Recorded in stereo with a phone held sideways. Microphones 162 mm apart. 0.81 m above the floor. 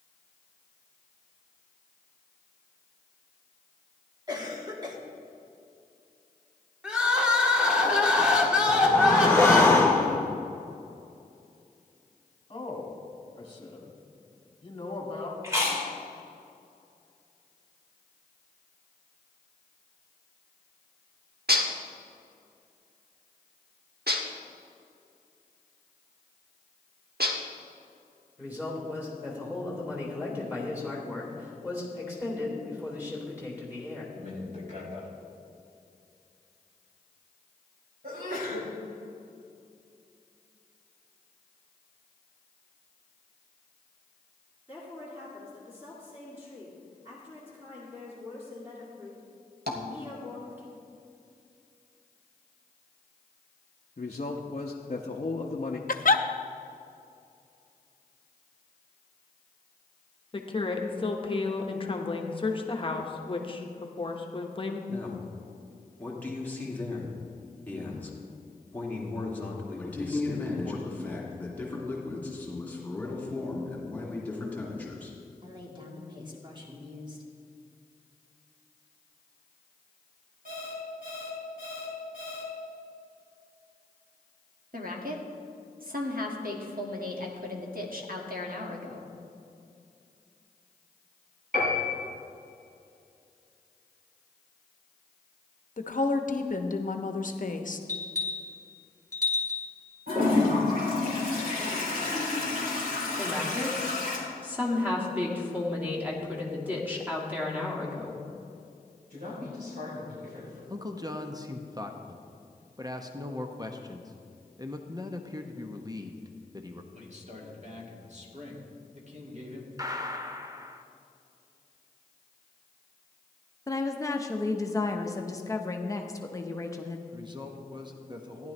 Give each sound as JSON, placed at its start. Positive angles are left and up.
{"t": 4.3, "sound": "a cough", "side_deg": -25, "distance_m": 1.7}
{"t": 6.8, "sound": "crying", "side_deg": -5, "distance_m": 1.3}
{"t": 8.6, "sound": "a whoosh", "side_deg": 15, "distance_m": 2.5}
{"t": 12.5, "sound": "a man speaking", "side_deg": 30, "distance_m": 2.0}
{"t": 15.4, "sound": "chewing", "side_deg": -20, "distance_m": 2.5}
{"t": 21.5, "sound": "dishes clattering", "side_deg": -85, "distance_m": 1.1}
{"t": 28.4, "sound": "a man speaking", "side_deg": -10, "distance_m": 3.5}
{"t": 34.1, "sound": "a man speaking", "side_deg": -50, "distance_m": 3.5}
{"t": 38.0, "sound": "a sneeze", "side_deg": -70, "distance_m": 4.0}
{"t": 44.7, "sound": "a woman speaking", "side_deg": -15, "distance_m": 2.0}
{"t": 49.7, "sound": "tapping", "side_deg": -80, "distance_m": 1.5}
{"t": 54.0, "sound": "a man speaking", "side_deg": 50, "distance_m": 0.7}
{"t": 55.9, "sound": "a giggle", "side_deg": 60, "distance_m": 0.5}
{"t": 60.3, "sound": "a woman speaking", "side_deg": 35, "distance_m": 1.0}
{"t": 64.9, "sound": "a man speaking", "side_deg": 10, "distance_m": 1.9}
{"t": 69.8, "sound": "a man speaking", "side_deg": 10, "distance_m": 2.5}
{"t": 75.4, "sound": "a woman speaking", "side_deg": -30, "distance_m": 1.9}
{"t": 80.5, "sound": "an alarm clock", "side_deg": -70, "distance_m": 3.5}
{"t": 84.7, "sound": "a woman speaking", "side_deg": -65, "distance_m": 1.6}
{"t": 91.5, "sound": "a piano", "side_deg": -65, "distance_m": 4.0}
{"t": 95.8, "sound": "a woman speaking", "side_deg": 60, "distance_m": 0.8}
{"t": 97.9, "sound": "a bell", "side_deg": 20, "distance_m": 2.5}
{"t": 100.1, "sound": "a toilet flushing", "side_deg": -65, "distance_m": 3.0}
{"t": 103.2, "sound": "a woman speaking", "side_deg": -10, "distance_m": 2.0}
{"t": 109.1, "sound": "a man speaking", "side_deg": -75, "distance_m": 4.5}
{"t": 110.7, "sound": "a man speaking", "side_deg": -25, "distance_m": 0.6}
{"t": 116.9, "sound": "a man speaking", "side_deg": -45, "distance_m": 2.0}
{"t": 119.8, "sound": "a gunshot", "side_deg": -25, "distance_m": 0.6}
{"t": 123.7, "sound": "a woman speaking", "side_deg": 20, "distance_m": 0.8}
{"t": 127.1, "sound": "a man speaking", "side_deg": -30, "distance_m": 1.1}